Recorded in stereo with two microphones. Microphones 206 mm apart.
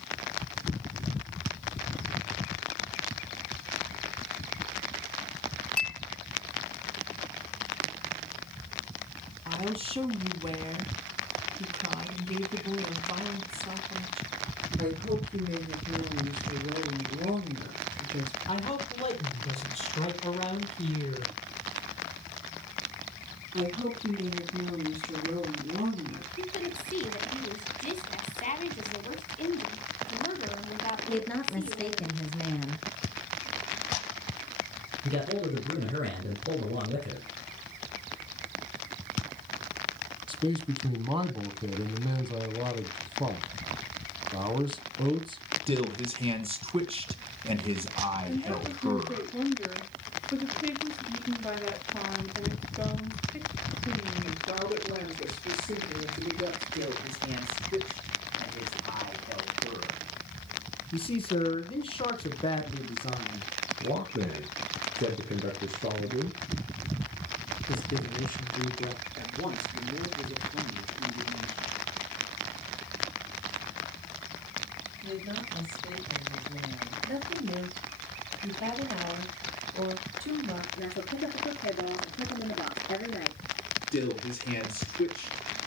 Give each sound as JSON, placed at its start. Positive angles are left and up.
{"t": 5.8, "sound": "a clink", "side_deg": 5, "distance_m": 0.8}
{"t": 9.4, "sound": "a woman speaking", "side_deg": -25, "distance_m": 2.0}
{"t": 14.8, "sound": "a woman speaking", "side_deg": -45, "distance_m": 6.5}
{"t": 18.5, "sound": "a man speaking", "side_deg": 30, "distance_m": 1.6}
{"t": 23.5, "sound": "a woman speaking", "side_deg": -40, "distance_m": 4.5}
{"t": 26.4, "sound": "a woman speaking", "side_deg": 35, "distance_m": 1.8}
{"t": 31.1, "sound": "a woman speaking", "side_deg": 5, "distance_m": 2.5}
{"t": 35.0, "sound": "a man speaking", "side_deg": -50, "distance_m": 7.0}
{"t": 40.3, "sound": "a man speaking", "side_deg": -25, "distance_m": 1.2}
{"t": 45.7, "sound": "a man speaking", "side_deg": -25, "distance_m": 1.3}
{"t": 48.3, "sound": "a woman speaking", "side_deg": -10, "distance_m": 3.5}
{"t": 54.2, "sound": "a woman speaking", "side_deg": -50, "distance_m": 3.5}
{"t": 56.7, "sound": "a man speaking", "side_deg": -80, "distance_m": 6.0}
{"t": 60.9, "sound": "a man speaking", "side_deg": 25, "distance_m": 1.9}
{"t": 63.8, "sound": "a man speaking", "side_deg": -65, "distance_m": 3.0}
{"t": 67.7, "sound": "a man speaking", "side_deg": 45, "distance_m": 1.9}
{"t": 69.2, "sound": "a man speaking", "side_deg": -75, "distance_m": 5.0}
{"t": 75.0, "sound": "a woman speaking", "side_deg": -65, "distance_m": 6.5}
{"t": 77.1, "sound": "a woman speaking", "side_deg": -80, "distance_m": 7.0}
{"t": 80.7, "sound": "a woman speaking", "side_deg": 65, "distance_m": 5.0}
{"t": 83.9, "sound": "a man speaking", "side_deg": 50, "distance_m": 4.0}